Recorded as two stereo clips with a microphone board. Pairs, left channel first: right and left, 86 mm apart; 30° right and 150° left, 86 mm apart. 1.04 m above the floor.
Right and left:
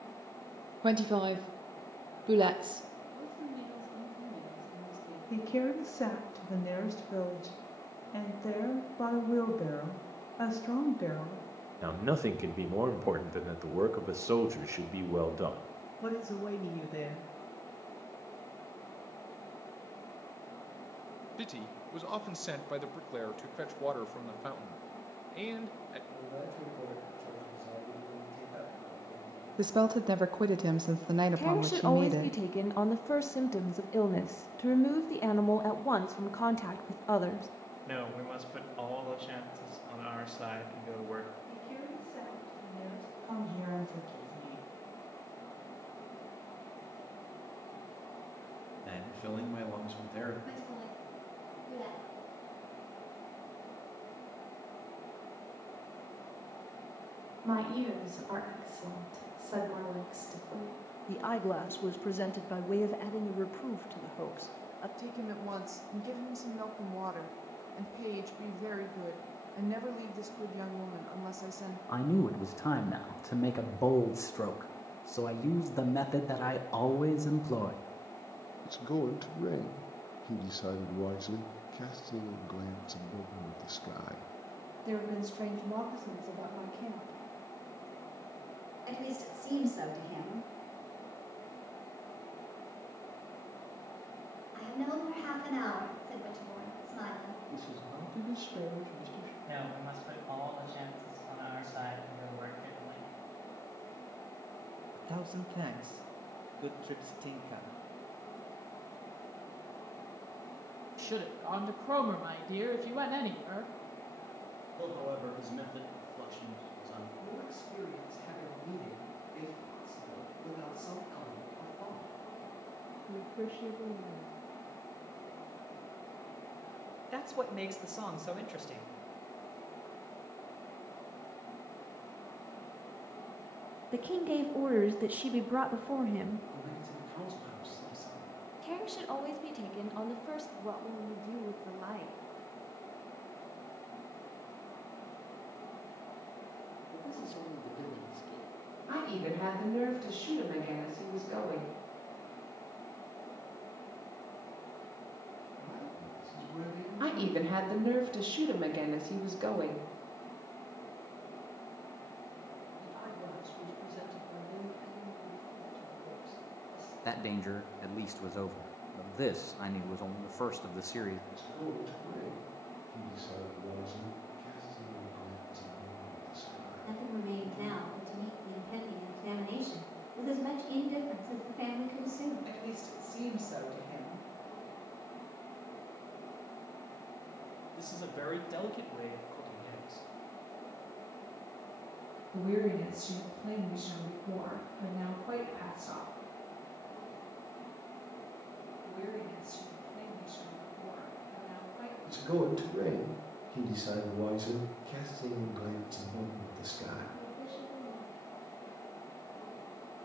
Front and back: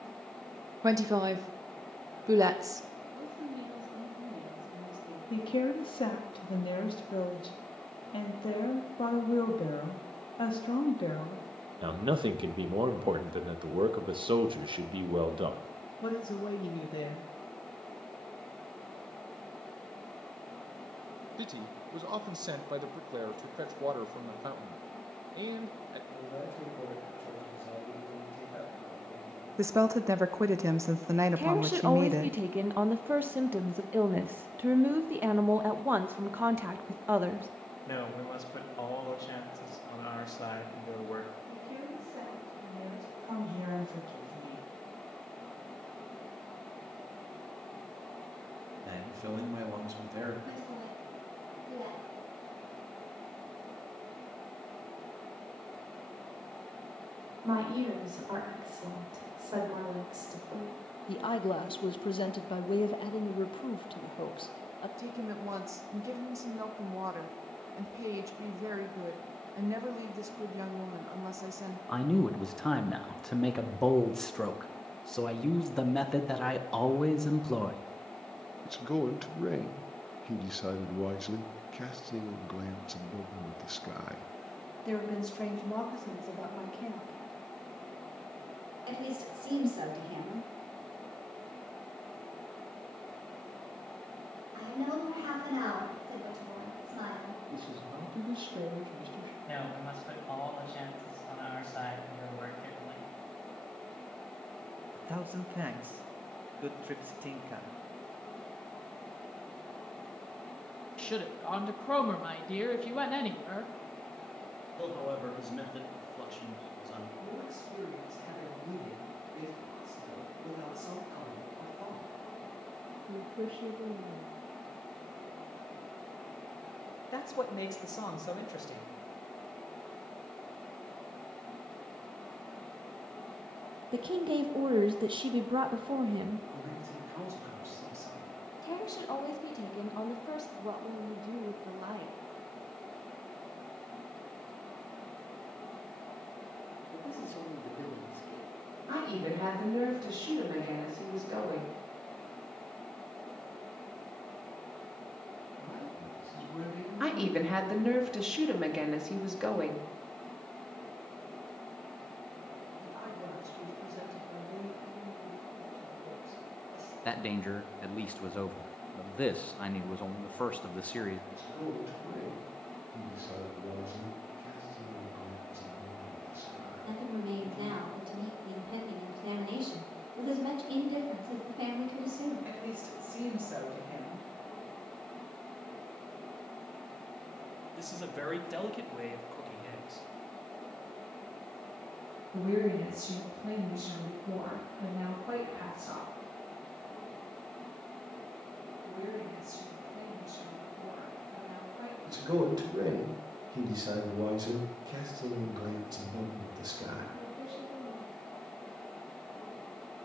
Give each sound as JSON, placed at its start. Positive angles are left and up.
{"t": 0.8, "sound": "a woman speaking", "azimuth_deg": 105, "distance_m": 0.7}
{"t": 3.1, "sound": "a woman speaking", "azimuth_deg": 120, "distance_m": 1.9}
{"t": 5.3, "sound": "a woman speaking", "azimuth_deg": -40, "distance_m": 1.3}
{"t": 11.8, "sound": "a man speaking", "azimuth_deg": 145, "distance_m": 0.7}
{"t": 16.0, "sound": "a man speaking", "azimuth_deg": -35, "distance_m": 0.7}
{"t": 21.4, "sound": "a man speaking", "azimuth_deg": 175, "distance_m": 0.6}
{"t": 26.1, "sound": "a man speaking", "azimuth_deg": 35, "distance_m": 4.5}
{"t": 29.6, "sound": "a woman speaking", "azimuth_deg": 100, "distance_m": 0.5}
{"t": 31.4, "sound": "a woman speaking", "azimuth_deg": -145, "distance_m": 0.7}
{"t": 37.9, "sound": "a man speaking", "azimuth_deg": 10, "distance_m": 1.4}
{"t": 41.5, "sound": "a woman speaking", "azimuth_deg": -165, "distance_m": 7.0}
{"t": 43.2, "sound": "a woman speaking", "azimuth_deg": 125, "distance_m": 3.5}
{"t": 48.9, "sound": "a man speaking", "azimuth_deg": -160, "distance_m": 1.2}
{"t": 50.5, "sound": "a woman speaking", "azimuth_deg": -175, "distance_m": 7.0}
{"t": 57.4, "sound": "a woman speaking", "azimuth_deg": 120, "distance_m": 3.5}
{"t": 61.1, "sound": "a woman speaking", "azimuth_deg": -25, "distance_m": 0.7}
{"t": 65.0, "sound": "a woman speaking", "azimuth_deg": 115, "distance_m": 1.0}
{"t": 71.9, "sound": "a man speaking", "azimuth_deg": -110, "distance_m": 0.8}
{"t": 78.7, "sound": "a man speaking", "azimuth_deg": -115, "distance_m": 0.5}
{"t": 84.8, "sound": "a woman speaking", "azimuth_deg": 55, "distance_m": 2.0}
{"t": 88.9, "sound": "a woman speaking", "azimuth_deg": 135, "distance_m": 3.0}
{"t": 94.5, "sound": "a woman speaking", "azimuth_deg": -175, "distance_m": 5.5}
{"t": 97.5, "sound": "a man speaking", "azimuth_deg": 130, "distance_m": 1.2}
{"t": 99.5, "sound": "a man speaking", "azimuth_deg": 45, "distance_m": 6.5}
{"t": 105.0, "sound": "a man speaking", "azimuth_deg": 80, "distance_m": 1.0}
{"t": 111.0, "sound": "a woman speaking", "azimuth_deg": 45, "distance_m": 1.1}
{"t": 114.8, "sound": "a man speaking", "azimuth_deg": 55, "distance_m": 2.0}
{"t": 117.2, "sound": "a man speaking", "azimuth_deg": -165, "distance_m": 6.0}
{"t": 123.1, "sound": "a woman speaking", "azimuth_deg": 155, "distance_m": 0.8}
{"t": 127.1, "sound": "a man speaking", "azimuth_deg": 10, "distance_m": 1.4}
{"t": 133.9, "sound": "a woman speaking", "azimuth_deg": 160, "distance_m": 0.8}
{"t": 136.5, "sound": "a man speaking", "azimuth_deg": 95, "distance_m": 1.9}
{"t": 138.6, "sound": "a woman speaking", "azimuth_deg": 0, "distance_m": 1.4}
{"t": 140.6, "sound": "a woman speaking", "azimuth_deg": 145, "distance_m": 1.2}
{"t": 146.9, "sound": "a man speaking", "azimuth_deg": -95, "distance_m": 1.7}
{"t": 148.9, "sound": "a woman speaking", "azimuth_deg": 115, "distance_m": 6.0}
{"t": 155.6, "sound": "a man speaking", "azimuth_deg": 45, "distance_m": 6.0}
{"t": 157.0, "sound": "a woman speaking", "azimuth_deg": 65, "distance_m": 1.5}
{"t": 162.8, "sound": "a woman speaking", "azimuth_deg": 100, "distance_m": 4.0}
{"t": 167.1, "sound": "a man speaking", "azimuth_deg": -90, "distance_m": 0.6}
{"t": 171.3, "sound": "a man speaking", "azimuth_deg": 90, "distance_m": 4.5}
{"t": 176.8, "sound": "a woman speaking", "azimuth_deg": 150, "distance_m": 3.0}
{"t": 182.4, "sound": "a woman speaking", "azimuth_deg": 85, "distance_m": 4.5}
{"t": 187.8, "sound": "a man speaking", "azimuth_deg": -120, "distance_m": 1.5}
{"t": 192.3, "sound": "a woman speaking", "azimuth_deg": 100, "distance_m": 5.0}
{"t": 198.8, "sound": "a woman speaking", "azimuth_deg": -165, "distance_m": 7.0}
{"t": 202.1, "sound": "a man speaking", "azimuth_deg": 115, "distance_m": 3.0}
{"t": 207.1, "sound": "a woman speaking", "azimuth_deg": -125, "distance_m": 3.0}